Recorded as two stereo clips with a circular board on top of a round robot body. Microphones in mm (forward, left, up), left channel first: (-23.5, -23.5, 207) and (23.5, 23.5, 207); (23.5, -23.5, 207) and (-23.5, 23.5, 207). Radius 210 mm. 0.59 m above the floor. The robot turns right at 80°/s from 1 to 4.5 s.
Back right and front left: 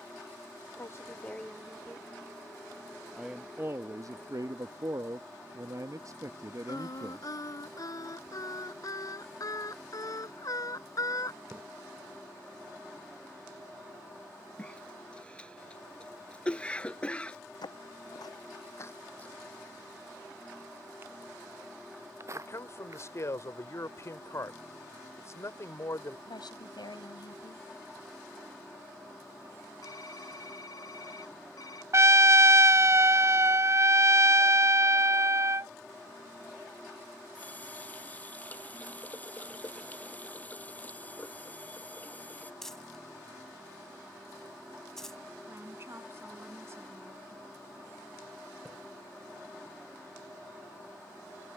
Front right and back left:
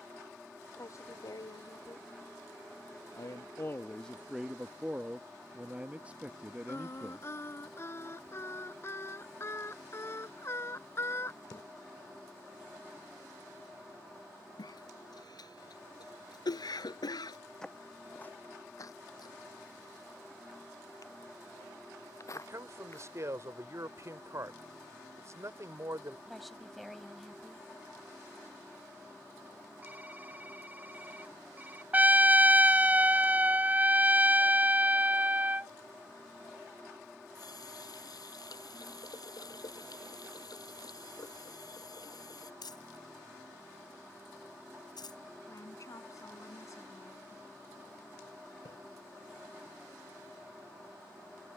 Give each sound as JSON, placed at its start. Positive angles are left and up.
{"t": 0.8, "sound": "a woman speaking", "azimuth_deg": -85}
{"t": 3.2, "sound": "a man speaking", "azimuth_deg": -40}
{"t": 6.7, "sound": "singing", "azimuth_deg": -100}
{"t": 11.5, "sound": "a splash", "azimuth_deg": -15}
{"t": 14.6, "sound": "a cough", "azimuth_deg": -60}
{"t": 17.6, "sound": "footsteps", "azimuth_deg": -125}
{"t": 22.3, "sound": "a man speaking", "azimuth_deg": 180}
{"t": 26.3, "sound": "a woman speaking", "azimuth_deg": -135}
{"t": 29.8, "sound": "typing on a keyboard", "azimuth_deg": -160}
{"t": 31.9, "sound": "a trumpet", "azimuth_deg": 75}
{"t": 37.4, "sound": "a running tap", "azimuth_deg": -65}
{"t": 42.6, "sound": "crumpling", "azimuth_deg": -50}
{"t": 45.5, "sound": "a woman speaking", "azimuth_deg": -5}
{"t": 48.6, "sound": "a splash", "azimuth_deg": -40}